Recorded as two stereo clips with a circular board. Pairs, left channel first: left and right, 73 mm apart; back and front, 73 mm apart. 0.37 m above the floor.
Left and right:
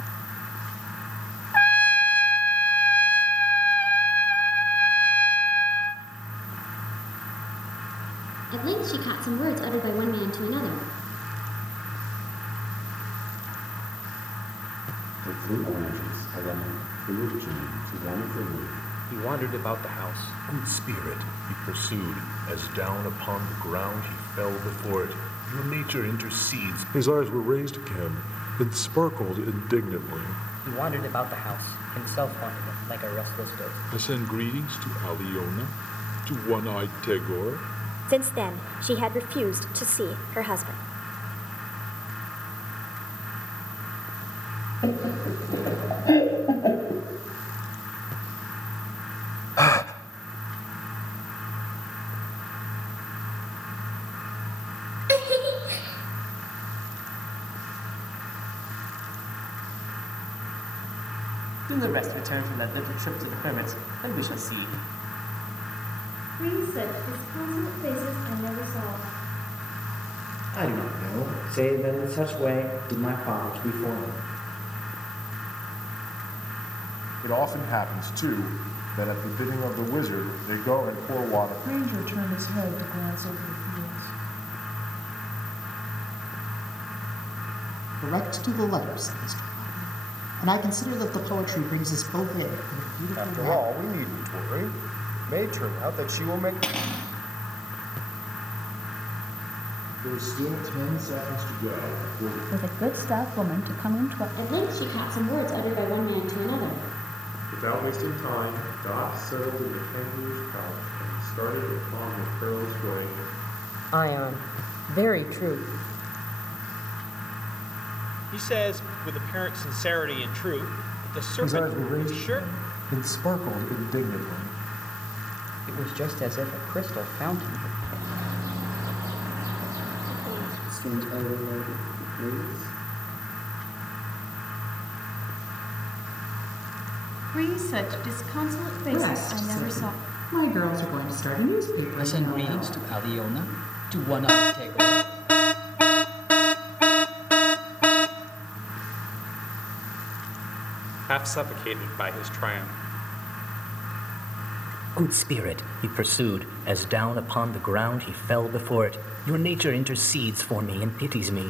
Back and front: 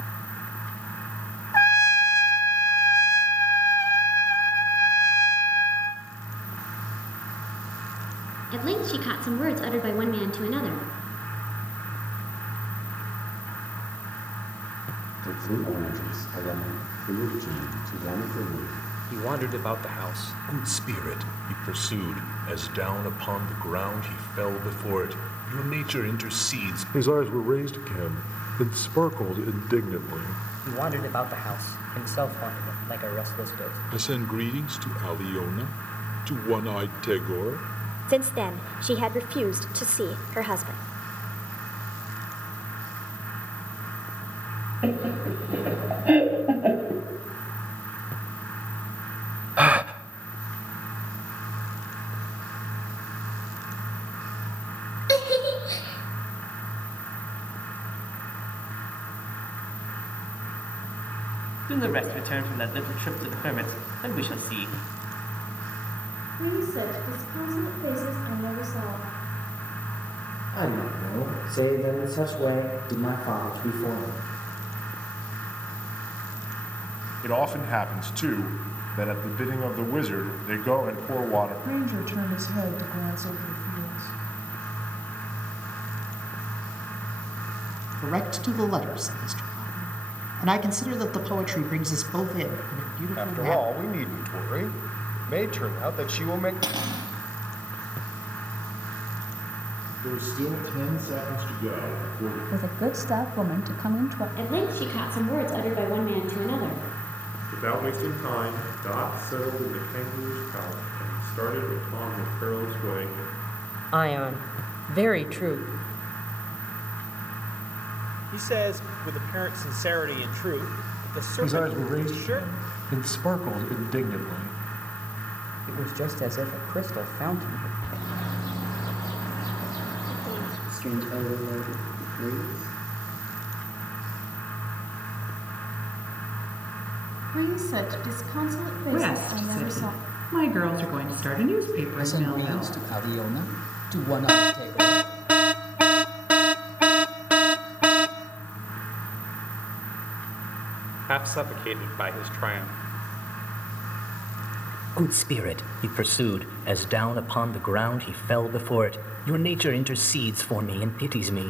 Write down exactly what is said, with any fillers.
At length she caught some words uttered by one man to another. The three oranges are running through a chain to one of the roof. He wandered about the house. Good spirit, he pursued, as down upon the ground he fell before it. Your nature intercedes. His eyes were raised again, and sparkled indignantly. He wandered about the house, himself haunted it, like a restless ghost. I send greetings to Aliona, to One-Eyed Tegor. Since then, she had refused to see her husband. Soon the rest return from that little trip to the hermits, and we shall see. Three such disconsolate faces I never saw. I do not know, save that in such way did my father to be formed. It often happens, too, that at the bidding of the wizard, they go and pour water. Ranger turned his head to glance over the fields. Direct to the letters, Mister And I consider that the poetry brings us both in. in After manner. all, we needn't worry. It may turn out that she will make... There is still ten seconds to go. With a good stout woman to come into... At length she caught some words uttered by one man to another. Without wasting time, Dot settled in the kangaroo's pouch and started upon the perilous way. Ion. Very true. He says, with apparent sincerity and truth, that the serpent... His eyes were raised sure. and sparkled indignantly. It was just as if a crystal fountain seemed overloaded with breeze. Three such disconsolate faces Rest, I never saw. My girls are going to start a newspaper. I send greetings to Aliona, to One-Eyed Tegor. Half suffocated by his triumph. Good spirit, he pursued, as down upon the ground he fell before it. Your nature intercedes for me and pities me.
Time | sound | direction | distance
1.5 | a trumpet | 150° left | 1.0 m
8.5 | a woman speaking | 105° left | 4 m
15.2 | a man speaking | 145° right | 8 m
19.1 | a man speaking | 85° left | 1.3 m
20.5 | a man speaking | 80° right | 1.4 m
26.9 | a man speaking | 160° right | 0.9 m
30.6 | a man speaking | 140° left | 1.8 m
33.9 | a man speaking | 60° left | 0.8 m
38.1 | a woman speaking | 50° right | 0.8 m
44.8 | laughter | 65° left | 2.5 m
49.6 | a gasp | 65° left | 0.7 m
55.1 | a giggle | 145° right | 4 m
61.7 | a man speaking | 115° right | 3 m
66.4 | a woman speaking | 25° left | 9.5 m
70.5 | a man speaking | 165° left | 8.5 m
77.2 | a man speaking | 100° left | 1.8 m
81.7 | a woman speaking | 45° right | 2.5 m
88.0 | a man speaking | 80° left | 2.5 m
93.2 | a man speaking | 115° right | 1.7 m
96.6 | cutlery clinking | 15° left | 4.5 m
100.0 | a man speaking | 55° right | 4 m
102.5 | a woman speaking | 35° right | 1.7 m
104.4 | a woman speaking | 120° left | 8 m
107.5 | a man speaking | 120° left | 5.5 m
113.9 | a man speaking | 95° left | 1.3 m
118.3 | a man speaking | 15° left | 1.1 m
121.4 | a man speaking | 105° left | 1.9 m
125.7 | a man speaking | 15° right | 2 m
127.8 | a bird | 140° right | 4.5 m
130.7 | a man speaking | 75° right | 6.5 m
137.3 | a woman speaking | 10° left | 3.5 m
138.9 | a woman speaking | 65° left | 4.5 m
142.0 | a man speaking | 165° left | 2 m
144.3 | an alarm | 45° left | 0.9 m
151.1 | a man speaking | 10° left | 1.2 m
155.0 | a man speaking | 135° right | 1.0 m